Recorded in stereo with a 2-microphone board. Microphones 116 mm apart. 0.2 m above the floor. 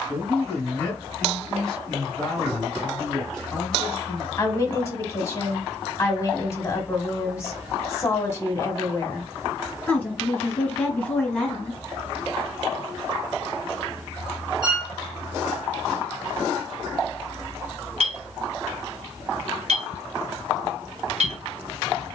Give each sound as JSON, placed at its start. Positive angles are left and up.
{"t": 0.1, "sound": "a man speaking", "side_deg": 5, "distance_m": 1.7}
{"t": 4.4, "sound": "a woman speaking", "side_deg": 25, "distance_m": 1.0}
{"t": 9.9, "sound": "a woman speaking", "side_deg": 10, "distance_m": 1.1}
{"t": 14.6, "sound": "a violin", "side_deg": -40, "distance_m": 2.0}
{"t": 18.0, "sound": "a clink", "side_deg": -70, "distance_m": 1.6}